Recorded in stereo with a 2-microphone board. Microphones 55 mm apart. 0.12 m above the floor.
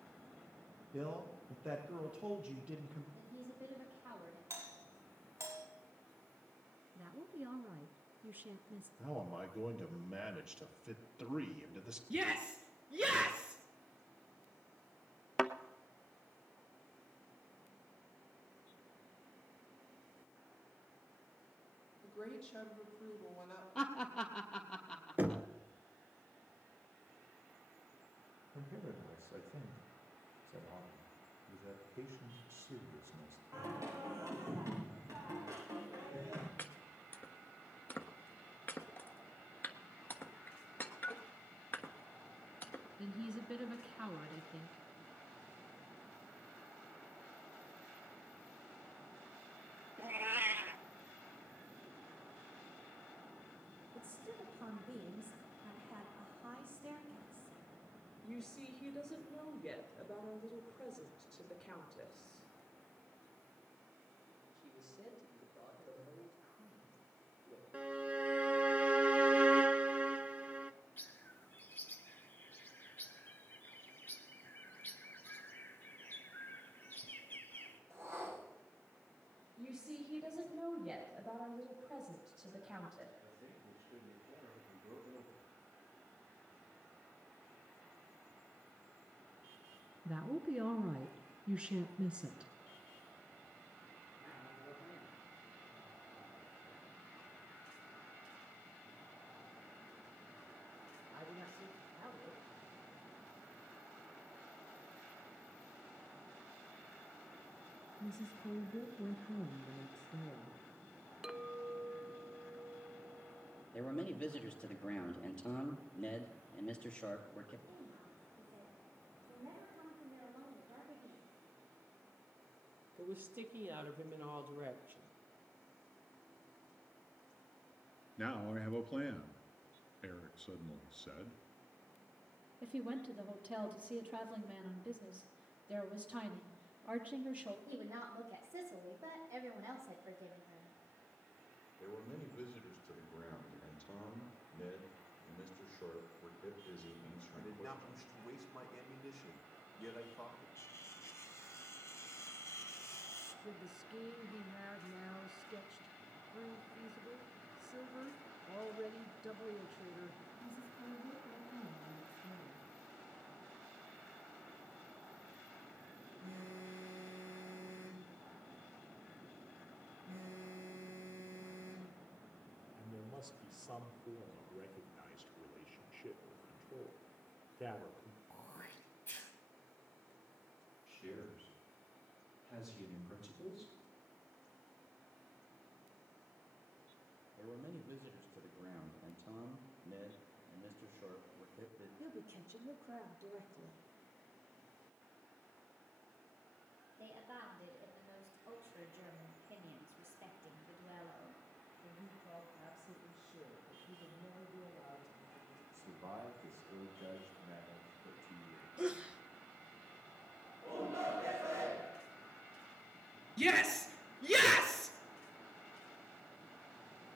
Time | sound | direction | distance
0.9 | a man speaking | 25° right (ahead or behind) | 3 m
3.1 | a woman speaking | 40° right (ahead or behind) | 8 m
4.5 | a doorbell | 70° right (ahead or behind) | 5.5 m
7.0 | a woman speaking | 35° right (ahead or behind) | 1.2 m
9.0 | a man speaking | 15° right (ahead or behind) | 3.5 m
12.1 | a shout | 20° right (ahead or behind) | 1.6 m
15.4 | a thud | 10° left (ahead or behind) | 0.8 m
22.0 | a woman speaking | 15° left (ahead or behind) | 5 m
23.8 | laughter | 15° left (ahead or behind) | 3 m
25.2 | knocking | 35° right (ahead or behind) | 1.4 m
28.5 | a man speaking | 55° right (ahead or behind) | 4 m
33.5 | singing | 85° right | 9.5 m
36.6 | chopping | 35° left (ahead or behind) | 1.3 m
43.0 | a woman speaking | 15° right (ahead or behind) | 1.5 m
50.0 | a cat meowing | 45° right (ahead or behind) | 0.6 m
53.9 | a woman speaking | 40° right (ahead or behind) | 6 m
58.2 | a woman speaking | 10° left (ahead or behind) | 2.0 m
64.5 | a man speaking | 10° right (ahead or behind) | 7 m
67.7 | a violin | 25° right (ahead or behind) | 0.9 m
71.0 | a bird | 35° left (ahead or behind) | 2.0 m
77.9 | a whoosh | 60° right (ahead or behind) | 5 m
79.6 | a woman speaking | 15° right (ahead or behind) | 5 m
83.2 | a man speaking | 65° right (ahead or behind) | 6.5 m
90.0 | a woman speaking | 20° right (ahead or behind) | 1.3 m
94.2 | a man speaking | 20° right (ahead or behind) | 8.5 m
101.1 | a man speaking | 45° right (ahead or behind) | 5 m
108.0 | a woman speaking | 10° left (ahead or behind) | 1.5 m
111.2 | a clink | 15° right (ahead or behind) | 0.6 m
113.7 | a man speaking | 20° left (ahead or behind) | 3.5 m
117.7 | a woman speaking | 75° right (ahead or behind) | 9.5 m
123.0 | a woman speaking | 40° right (ahead or behind) | 2.5 m
128.2 | a man speaking | 10° left (ahead or behind) | 1.3 m
132.6 | a woman speaking | 25° right (ahead or behind) | 3.5 m
137.7 | a woman speaking | 80° right | 6 m
141.8 | a man speaking | 25° left (ahead or behind) | 5.5 m
147.3 | a man speaking | 5° left (ahead or behind) | 5 m
150.6 | cutlery clinking | 60° left (ahead or behind) | 1.9 m
153.4 | a woman speaking | 10° right (ahead or behind) | 1.1 m
160.4 | a woman speaking | 30° left (ahead or behind) | 6 m
166.2 | a phone buzzing | 80° right | 6 m
172.8 | a man speaking | 10° right (ahead or behind) | 2.5 m
178.3 | throat clearing | 40° left (ahead or behind) | 3.5 m
180.9 | a man speaking | 5° right (ahead or behind) | 9.5 m
187.4 | a man speaking | 55° right (ahead or behind) | 3 m
192.0 | a woman speaking | 60° right (ahead or behind) | 3 m
197.0 | a woman speaking | 50° right (ahead or behind) | 3.5 m
201.8 | a woman speaking | 5° left (ahead or behind) | 4 m
205.7 | a man speaking | 70° right (ahead or behind) | 6 m
208.8 | a sneeze | 20° right (ahead or behind) | 1.3 m
210.6 | a shout | 65° right (ahead or behind) | 6 m
213.4 | a shout | 5° left (ahead or behind) | 2 m